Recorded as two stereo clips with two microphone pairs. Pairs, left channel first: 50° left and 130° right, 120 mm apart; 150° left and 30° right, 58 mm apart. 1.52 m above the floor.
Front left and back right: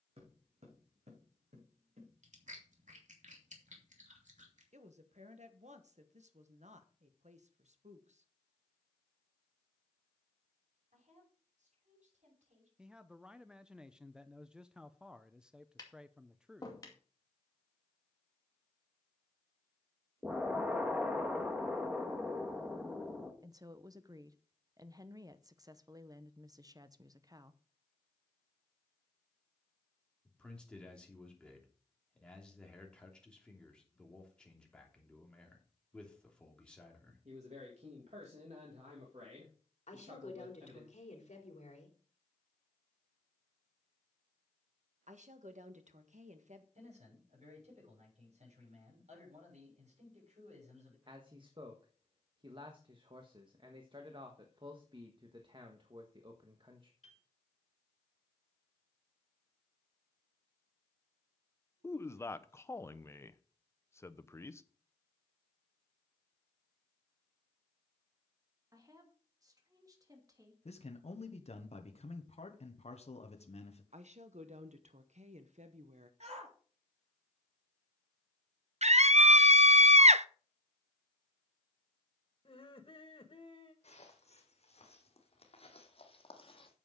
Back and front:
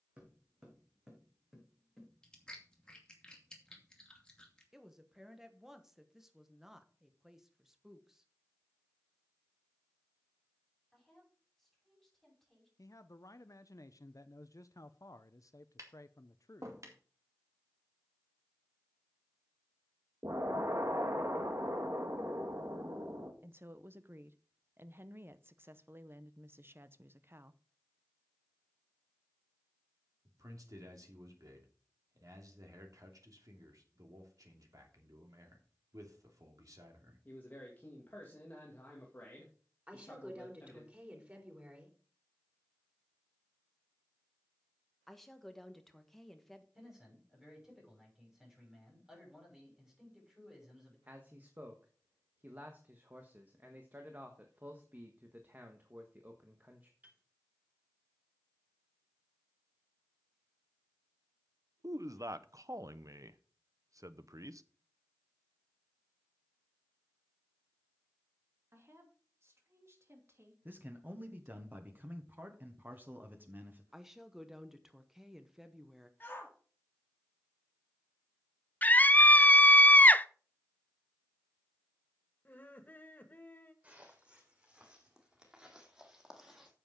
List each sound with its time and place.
0.2 s footsteps: 95° right, 4.5 m; by 2.1 s 125° right, 6 m
2.2 s chewing: 135° right, 2.5 m
4.7 s a woman speaking: 115° right, 1.3 m
10.9 s a woman speaking: 120° right, 6.5 m
12.8 s a man speaking: 145° left, 0.6 m
15.8 s tapping: 5° right, 2.5 m
20.2 s an explosion: 50° right, 1.5 m
23.4 s a woman speaking: 70° right, 0.6 m
30.2 s a man speaking: 30° right, 3 m
37.2 s a man speaking: 150° right, 2.5 m
39.9 s a woman speaking: 35° left, 3 m
45.1 s a woman speaking: 125° right, 1.4 m
46.8 s a man speaking: 110° right, 6 m
51.1 s a man speaking: 85° right, 1.2 m
57.0 s a piano: 30° left, 2.5 m
61.8 s a man speaking: 15° right, 0.7 m
68.7 s a woman speaking: 70° right, 2.5 m
70.7 s a man speaking: 25° left, 1.2 m
73.9 s a woman speaking: 115° right, 0.8 m
76.2 s a shout: 155° right, 2.5 m
78.8 s a scream: 150° right, 0.6 m
82.5 s laughter: 90° left, 1.6 m
83.8 s footsteps: 35° left, 3.5 m; by 86.7 s 55° left, 2 m